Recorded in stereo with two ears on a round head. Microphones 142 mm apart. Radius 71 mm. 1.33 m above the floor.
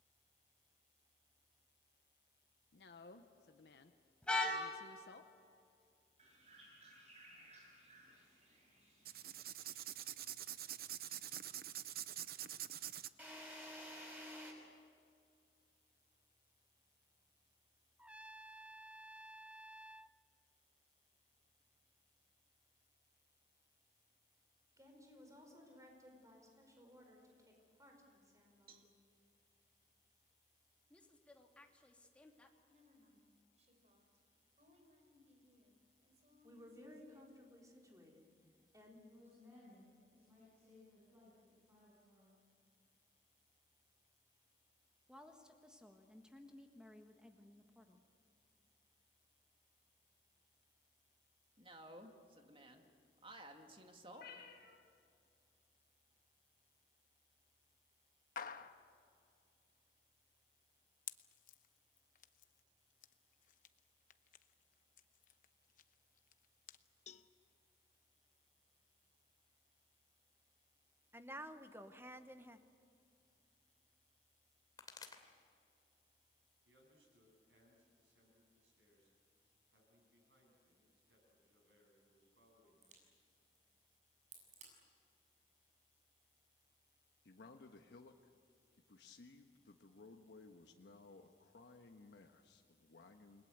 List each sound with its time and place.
2.7 s a man speaking: 70° left (ahead or behind), 1.2 m
4.2 s a car horn: 5° left (ahead or behind), 4 m
6.2 s a bird: 45° right (ahead or behind), 9 m
9.1 s writing: 65° right (ahead or behind), 0.7 m
13.2 s a drill: 10° right (ahead or behind), 6.5 m
18.0 s a trumpet: 10° right (ahead or behind), 0.6 m
24.8 s a woman speaking: 20° right (ahead or behind), 5 m
28.7 s a cowbell: 60° right (ahead or behind), 2 m
30.9 s a woman speaking: 10° left (ahead or behind), 3 m
32.7 s a woman speaking: 45° right (ahead or behind), 6 m
36.4 s a woman speaking: 20° right (ahead or behind), 4.5 m
39.1 s a woman speaking: 15° right (ahead or behind), 9.5 m
45.1 s a woman speaking: 5° right (ahead or behind), 1.5 m
51.6 s a man speaking: 35° right (ahead or behind), 2.5 m
54.1 s a cat meowing: 65° left (ahead or behind), 3.5 m
58.4 s a clap: 60° left (ahead or behind), 1.3 m
61.1 s a pop: 50° left (ahead or behind), 0.9 m
67.1 s a cowbell: 45° left (ahead or behind), 0.9 m
71.1 s a woman speaking: 15° right (ahead or behind), 1.0 m
74.8 s a pop: 25° left (ahead or behind), 3 m
76.7 s a man speaking: 85° right, 9.5 m
82.8 s a crack: 50° right (ahead or behind), 7.5 m
87.2 s a man speaking: 80° left, 1.4 m